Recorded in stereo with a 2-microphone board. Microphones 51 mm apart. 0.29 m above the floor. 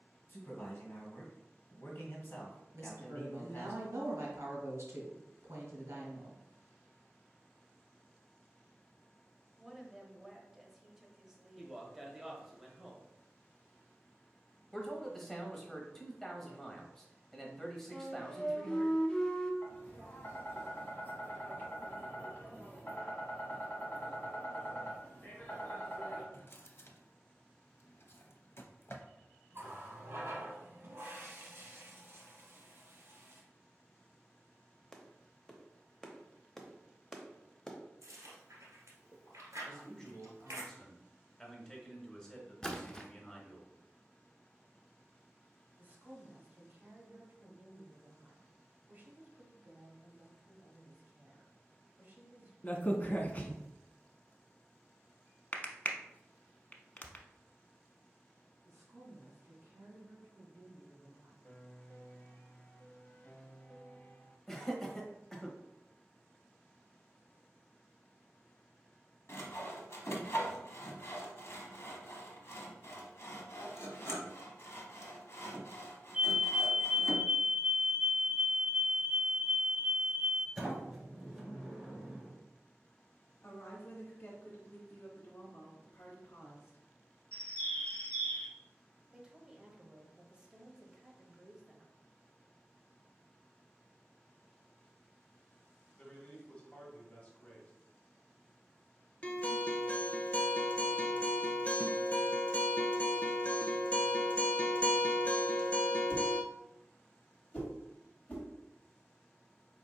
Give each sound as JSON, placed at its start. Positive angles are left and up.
{"t": 0.3, "sound": "a man speaking", "side_deg": 45, "distance_m": 2.0}
{"t": 2.7, "sound": "a woman speaking", "side_deg": -65, "distance_m": 2.0}
{"t": 9.6, "sound": "a woman speaking", "side_deg": -5, "distance_m": 0.9}
{"t": 11.6, "sound": "a man speaking", "side_deg": 0, "distance_m": 1.1}
{"t": 14.7, "sound": "a man speaking", "side_deg": 10, "distance_m": 1.2}
{"t": 17.9, "sound": "a flute", "side_deg": 15, "distance_m": 0.8}
{"t": 19.6, "sound": "tapping", "side_deg": 35, "distance_m": 1.4}
{"t": 26.3, "sound": "a drawer", "side_deg": 55, "distance_m": 0.7}
{"t": 29.5, "sound": "a running tap", "side_deg": -50, "distance_m": 1.4}
{"t": 34.9, "sound": "a clap", "side_deg": 10, "distance_m": 0.8}
{"t": 38.0, "sound": "chewing", "side_deg": -75, "distance_m": 1.8}
{"t": 39.6, "sound": "a man speaking", "side_deg": 15, "distance_m": 1.2}
{"t": 42.6, "sound": "a splash", "side_deg": 20, "distance_m": 0.7}
{"t": 45.8, "sound": "a woman speaking", "side_deg": -35, "distance_m": 1.1}
{"t": 52.6, "sound": "a crack", "side_deg": 35, "distance_m": 0.6}
{"t": 58.6, "sound": "a woman speaking", "side_deg": -65, "distance_m": 2.5}
{"t": 61.5, "sound": "a piano", "side_deg": 35, "distance_m": 0.6}
{"t": 64.5, "sound": "laughter", "side_deg": 5, "distance_m": 1.1}
{"t": 69.3, "sound": "sawing", "side_deg": 60, "distance_m": 1.0}
{"t": 76.1, "sound": "a fire alarm", "side_deg": -20, "distance_m": 1.9}
{"t": 80.6, "sound": "a sliding door", "side_deg": -10, "distance_m": 1.7}
{"t": 83.4, "sound": "a woman speaking", "side_deg": 40, "distance_m": 1.1}
{"t": 87.3, "sound": "a bird", "side_deg": 30, "distance_m": 1.2}
{"t": 89.1, "sound": "a woman speaking", "side_deg": -15, "distance_m": 0.9}
{"t": 96.0, "sound": "a man speaking", "side_deg": 35, "distance_m": 1.6}
{"t": 99.2, "sound": "a guitar", "side_deg": 25, "distance_m": 0.7}
{"t": 106.1, "sound": "a whoosh", "side_deg": 25, "distance_m": 1.7}